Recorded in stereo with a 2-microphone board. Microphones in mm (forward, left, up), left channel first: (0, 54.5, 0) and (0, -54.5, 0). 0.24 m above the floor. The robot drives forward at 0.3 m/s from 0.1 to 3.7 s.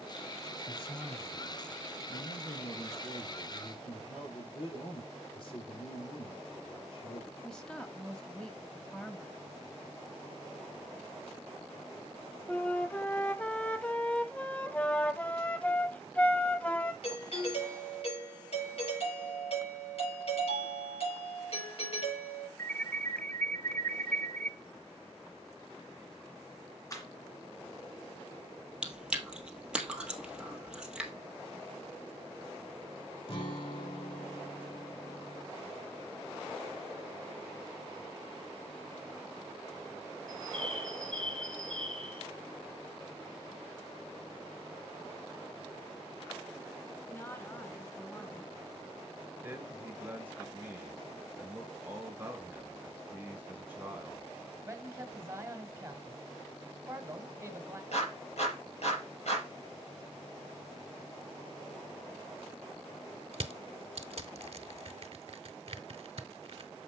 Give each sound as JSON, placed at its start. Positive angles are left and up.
{"t": 0.7, "sound": "a man speaking", "side_deg": 55, "distance_m": 3.5}
{"t": 7.4, "sound": "a woman speaking", "side_deg": 5, "distance_m": 1.1}
{"t": 12.5, "sound": "a flute", "side_deg": 10, "distance_m": 0.5}
{"t": 17.0, "sound": "a doorbell", "side_deg": 55, "distance_m": 6.0}
{"t": 22.6, "sound": "an alarm", "side_deg": 10, "distance_m": 1.1}
{"t": 26.9, "sound": "a clap", "side_deg": 30, "distance_m": 3.0}
{"t": 28.8, "sound": "chewing", "side_deg": -10, "distance_m": 1.5}
{"t": 33.3, "sound": "a guitar", "side_deg": 50, "distance_m": 0.7}
{"t": 40.3, "sound": "a bird", "side_deg": 5, "distance_m": 3.5}
{"t": 47.1, "sound": "a woman speaking", "side_deg": 20, "distance_m": 1.2}
{"t": 49.4, "sound": "a man speaking", "side_deg": -20, "distance_m": 2.5}
{"t": 54.6, "sound": "a man speaking", "side_deg": -30, "distance_m": 1.5}
{"t": 57.9, "sound": "a clap", "side_deg": 65, "distance_m": 5.0}
{"t": 63.3, "sound": "crushing", "side_deg": -60, "distance_m": 0.9}